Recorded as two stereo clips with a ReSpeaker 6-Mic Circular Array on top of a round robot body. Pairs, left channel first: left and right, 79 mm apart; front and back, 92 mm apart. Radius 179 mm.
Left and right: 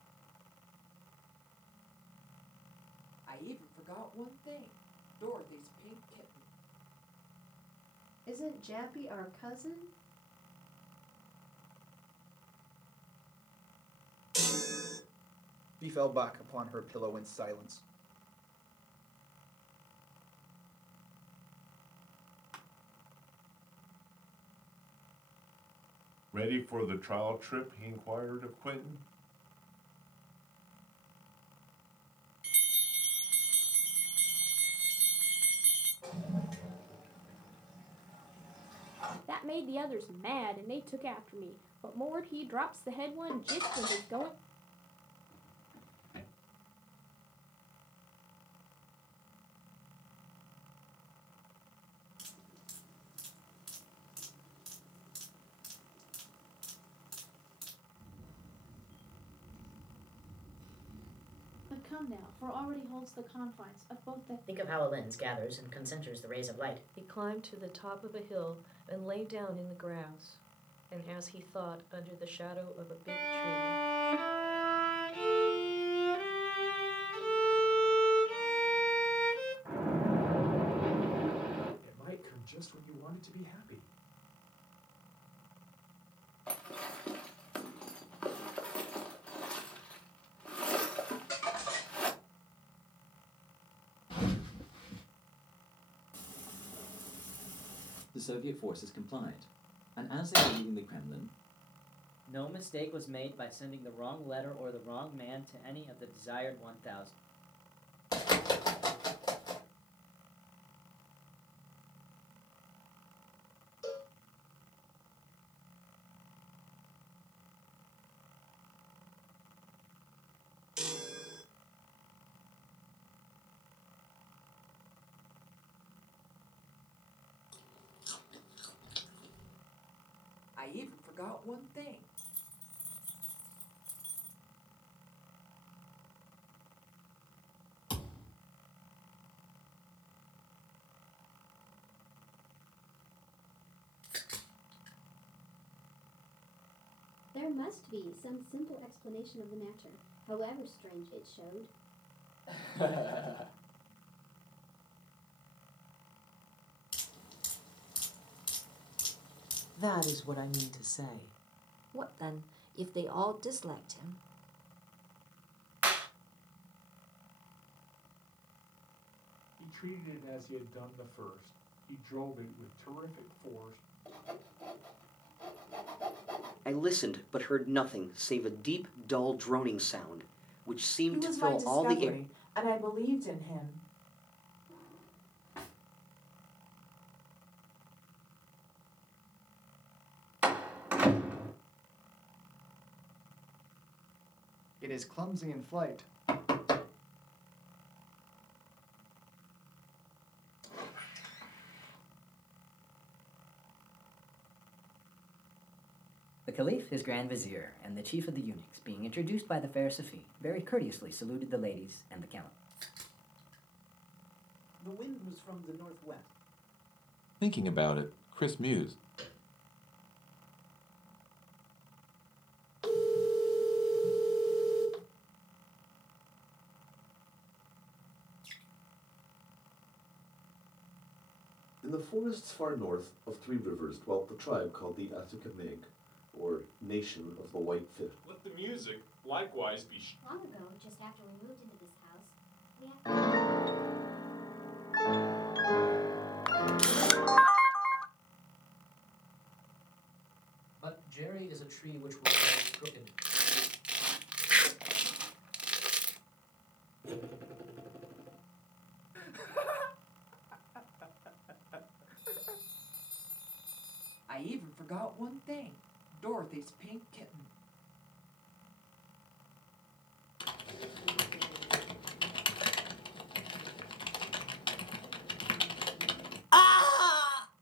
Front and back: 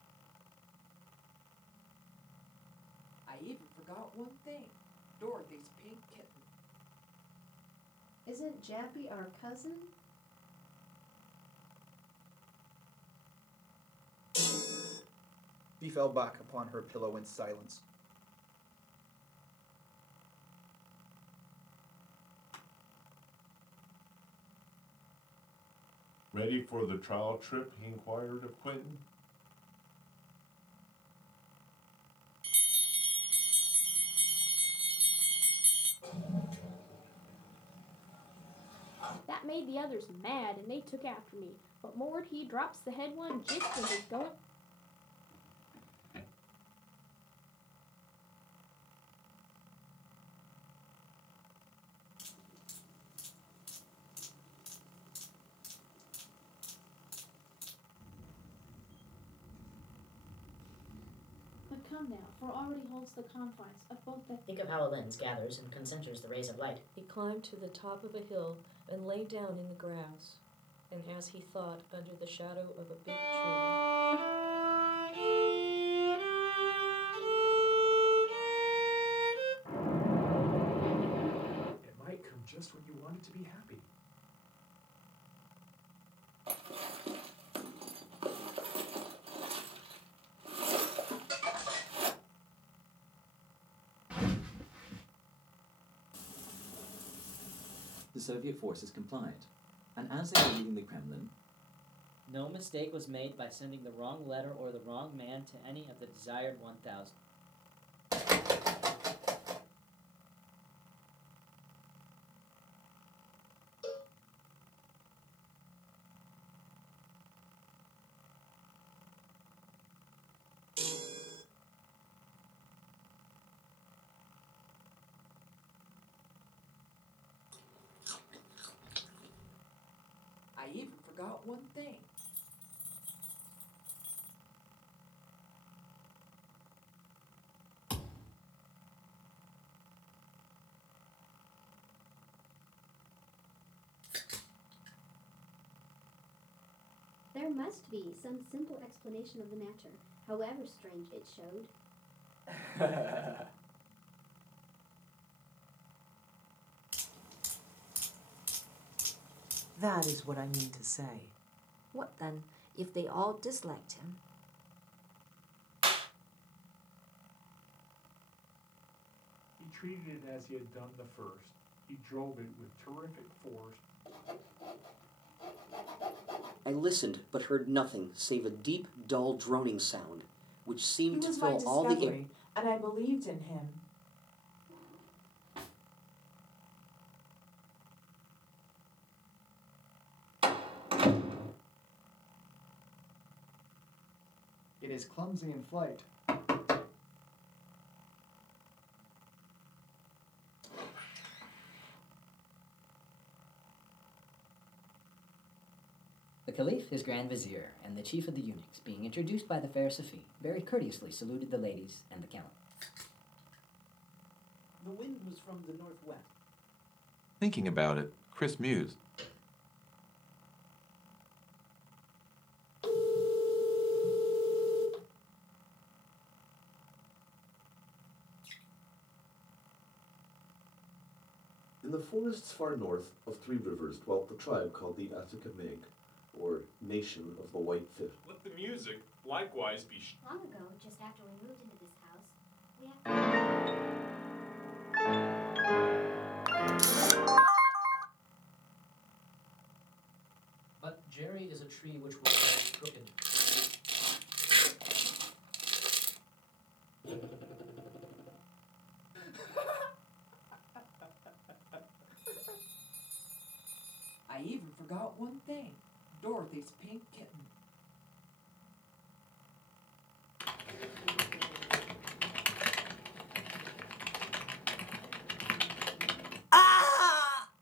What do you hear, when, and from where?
3.3 s a woman speaking: 35° left, 2 m; by 6.5 s 100° left, 2.5 m
8.3 s a woman speaking: 15° left, 2 m
14.3 s a chime: straight ahead, 2.5 m
15.8 s a man speaking: 140° right, 0.8 m
22.5 s crushing: 5° right, 1.9 m
26.3 s a man speaking: 25° right, 1.5 m
32.4 s a bell: 165° right, 0.5 m
36.0 s a toilet flushing: 5° right, 1.4 m
39.3 s a woman speaking: 30° right, 0.8 m
43.3 s crumpling: 60° left, 2.5 m
45.3 s a drawer: 45° left, 3.5 m
52.2 s dripping: 5° left, 0.7 m
58.0 s a camera shutter: 50° right, 1.0 m
61.7 s a woman speaking: 10° right, 1.2 m
64.5 s a man speaking: 20° right, 3 m
67.0 s a woman speaking: 165° right, 1.0 m
73.1 s a violin: 170° left, 0.9 m
79.7 s a splash: 15° right, 1.2 m
81.8 s a man speaking: 55° left, 3 m
86.5 s dishes clattering: 170° left, 0.8 m
91.1 s crumpling: 150° left, 0.9 m
94.1 s a thud: 105° left, 0.5 m
96.1 s frying: 25° left, 3.5 m
98.1 s a man speaking: 130° left, 1.2 m
100.3 s breaking glass: 20° left, 3.5 m
102.3 s a man speaking: 160° left, 0.7 m
108.1 s a bird: 130° left, 1.9 m
113.8 s a cowbell: 40° left, 3.5 m
120.8 s a chime: 170° right, 0.7 m
127.5 s chewing: 110° left, 0.9 m
130.6 s a woman speaking: 30° left, 2 m
132.2 s keys jangling: 40° left, 3.5 m
137.9 s a thud: 75° left, 2 m
144.0 s a crack: 165° left, 0.8 m
147.3 s a woman speaking: 105° left, 1.9 m
152.5 s laughter: 115° left, 1.3 m
156.9 s dripping: 110° left, 3 m
159.8 s a woman speaking: 120° left, 1.0 m
161.9 s a woman speaking: 125° right, 0.6 m
165.8 s a clap: 160° right, 0.9 m
169.6 s a man speaking: 55° left, 3 m
174.1 s sawing: 20° left, 3.5 m
176.7 s a man speaking: 165° left, 1.1 m
181.1 s a woman speaking: 45° left, 3.5 m
184.7 s a drawer: 155° left, 1.1 m
190.4 s a door slam: 165° right, 1.4 m
194.8 s a man speaking: straight ahead, 1.3 m
196.3 s knocking: 60° left, 1.5 m
200.6 s a squeak: 40° left, 3.5 m
206.5 s a man speaking: 25° left, 1.2 m
212.7 s a crack: 60° right, 0.8 m
214.8 s a man speaking: 35° left, 3 m
217.4 s a man speaking: 85° left, 0.6 m
219.2 s a piano: 150° right, 1.1 m
222.8 s a phone ringing: 5° right, 2.5 m
228.4 s dripping: 10° left, 1.3 m
231.8 s a man speaking: 40° left, 2.5 m
238.2 s a man speaking: 65° left, 2.5 m
240.2 s a woman speaking: 75° left, 2.5 m
243.1 s a piano: 80° left, 0.7 m
246.5 s a camera shutter: 165° left, 0.7 m
250.8 s a man speaking: 40° left, 4 m
252.2 s crushing: 165° right, 0.8 m
257.0 s cutlery clinking: 25° right, 1.9 m
259.1 s laughter: 25° left, 1.0 m
262.2 s a bell: 110° left, 2 m
264.3 s a woman speaking: 10° left, 1.6 m
270.4 s typing on a keyboard: 75° left, 0.6 m
276.5 s a scream: 60° left, 0.6 m